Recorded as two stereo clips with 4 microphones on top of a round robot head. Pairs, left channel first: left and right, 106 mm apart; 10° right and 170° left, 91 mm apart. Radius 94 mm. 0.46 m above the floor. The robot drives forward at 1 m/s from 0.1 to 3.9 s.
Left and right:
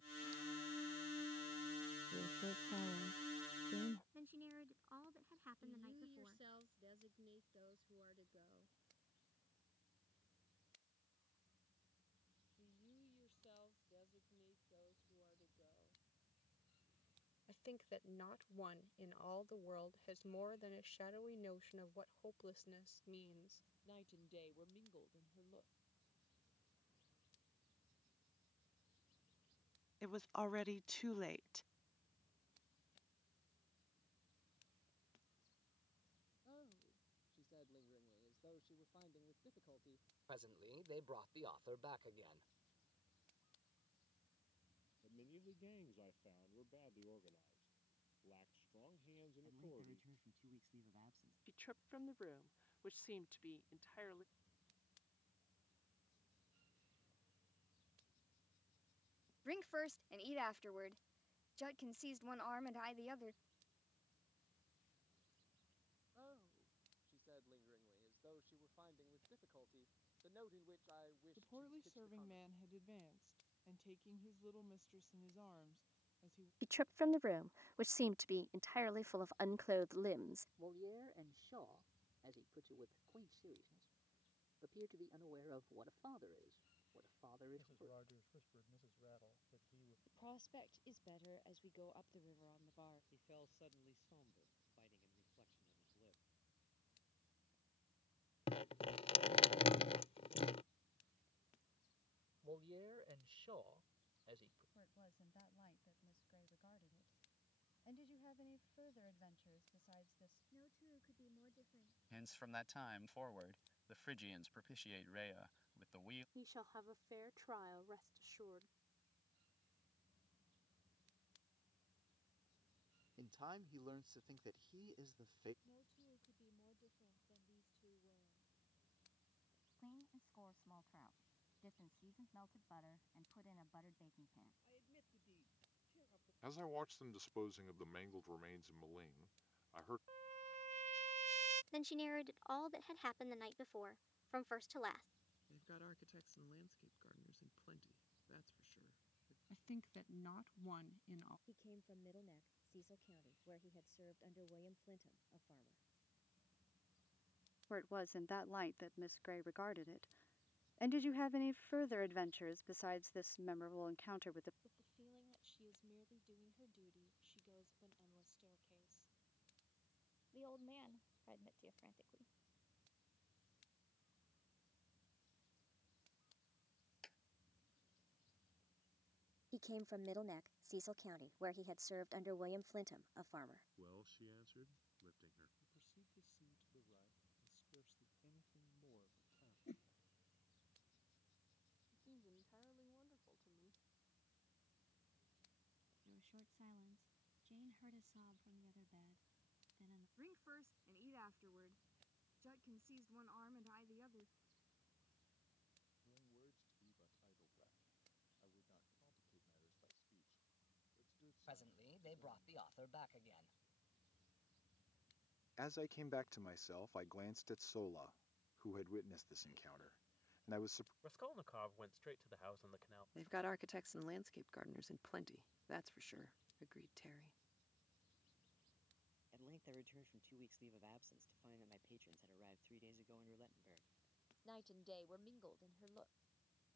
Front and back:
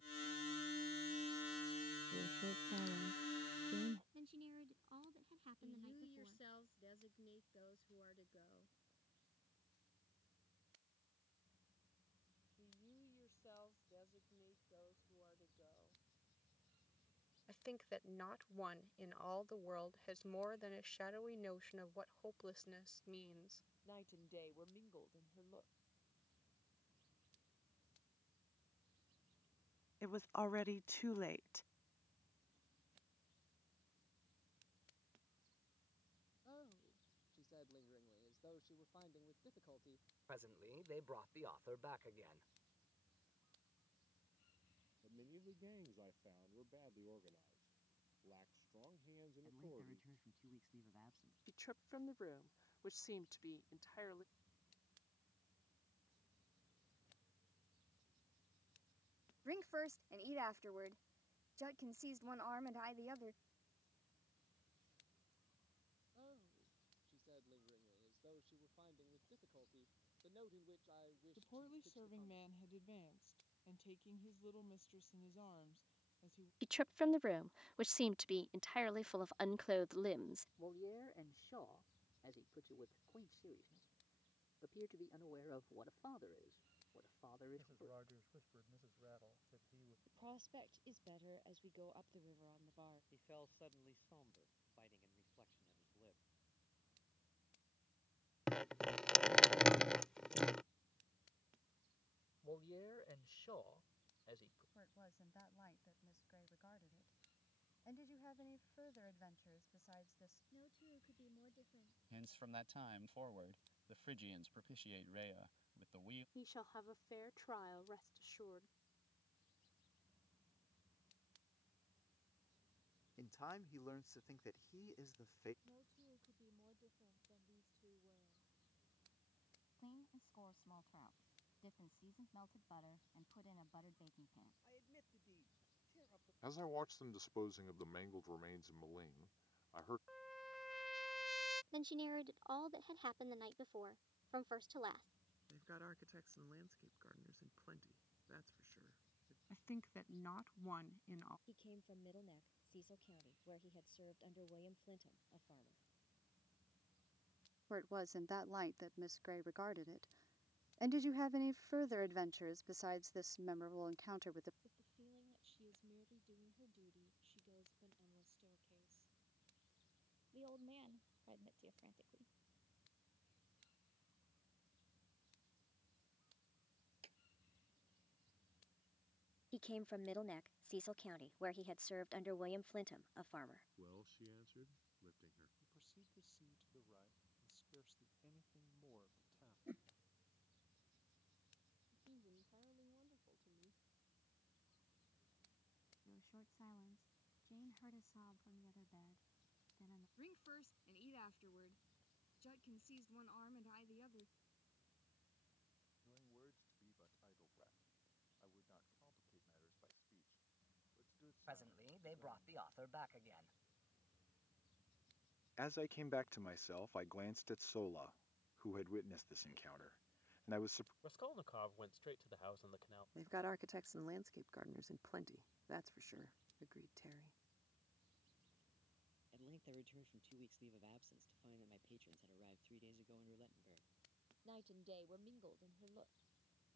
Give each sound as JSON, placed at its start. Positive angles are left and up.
{"t": 2.1, "sound": "a woman speaking", "azimuth_deg": 155}
{"t": 4.1, "sound": "a woman speaking", "azimuth_deg": -160}
{"t": 5.6, "sound": "a woman speaking", "azimuth_deg": -40}
{"t": 12.6, "sound": "a woman speaking", "azimuth_deg": 55}
{"t": 17.5, "sound": "a woman speaking", "azimuth_deg": 75}
{"t": 23.9, "sound": "a woman speaking", "azimuth_deg": 55}
{"t": 30.0, "sound": "a woman speaking", "azimuth_deg": 10}
{"t": 36.5, "sound": "a man speaking", "azimuth_deg": 40}
{"t": 40.3, "sound": "a man speaking", "azimuth_deg": -120}
{"t": 45.0, "sound": "a man speaking", "azimuth_deg": 125}
{"t": 49.4, "sound": "a man speaking", "azimuth_deg": -105}
{"t": 51.5, "sound": "a woman speaking", "azimuth_deg": 20}
{"t": 59.5, "sound": "a woman speaking", "azimuth_deg": -175}
{"t": 66.2, "sound": "a man speaking", "azimuth_deg": -165}
{"t": 71.4, "sound": "a woman speaking", "azimuth_deg": 0}
{"t": 76.6, "sound": "a woman speaking", "azimuth_deg": -115}
{"t": 80.6, "sound": "a man speaking", "azimuth_deg": -50}
{"t": 87.6, "sound": "a man speaking", "azimuth_deg": 115}
{"t": 90.1, "sound": "a woman speaking", "azimuth_deg": 135}
{"t": 93.1, "sound": "a man speaking", "azimuth_deg": 65}
{"t": 98.5, "sound": "dripping", "azimuth_deg": 75}
{"t": 102.4, "sound": "a man speaking", "azimuth_deg": -50}
{"t": 104.8, "sound": "a woman speaking", "azimuth_deg": 50}
{"t": 110.5, "sound": "a woman speaking", "azimuth_deg": 20}
{"t": 112.1, "sound": "a man speaking", "azimuth_deg": 180}
{"t": 116.3, "sound": "a woman speaking", "azimuth_deg": -40}
{"t": 123.2, "sound": "a man speaking", "azimuth_deg": -60}
{"t": 125.6, "sound": "a woman speaking", "azimuth_deg": 120}
{"t": 129.8, "sound": "a woman speaking", "azimuth_deg": 10}
{"t": 134.6, "sound": "a man speaking", "azimuth_deg": 45}
{"t": 136.4, "sound": "a man speaking", "azimuth_deg": 0}
{"t": 140.1, "sound": "a trumpet", "azimuth_deg": -100}
{"t": 141.7, "sound": "a woman speaking", "azimuth_deg": 180}
{"t": 145.5, "sound": "a woman speaking", "azimuth_deg": 110}
{"t": 149.5, "sound": "a woman speaking", "azimuth_deg": 55}
{"t": 151.5, "sound": "a woman speaking", "azimuth_deg": 20}
{"t": 157.7, "sound": "a woman speaking", "azimuth_deg": 150}
{"t": 164.6, "sound": "a woman speaking", "azimuth_deg": -175}
{"t": 170.3, "sound": "a woman speaking", "azimuth_deg": 165}
{"t": 177.0, "sound": "a clap", "azimuth_deg": 175}
{"t": 179.5, "sound": "a woman speaking", "azimuth_deg": -75}
{"t": 183.8, "sound": "a man speaking", "azimuth_deg": -135}
{"t": 185.6, "sound": "a man speaking", "azimuth_deg": 85}
{"t": 189.7, "sound": "a whoosh", "azimuth_deg": 105}
{"t": 191.9, "sound": "a woman speaking", "azimuth_deg": 165}
{"t": 196.1, "sound": "a woman speaking", "azimuth_deg": -70}
{"t": 200.2, "sound": "a woman speaking", "azimuth_deg": -20}
{"t": 206.0, "sound": "a man speaking", "azimuth_deg": 60}
{"t": 211.5, "sound": "a man speaking", "azimuth_deg": 105}
{"t": 215.6, "sound": "a man speaking", "azimuth_deg": 45}
{"t": 221.0, "sound": "a man speaking", "azimuth_deg": 5}
{"t": 223.2, "sound": "a woman speaking", "azimuth_deg": 180}
{"t": 229.3, "sound": "a man speaking", "azimuth_deg": -160}
{"t": 234.4, "sound": "a woman speaking", "azimuth_deg": 180}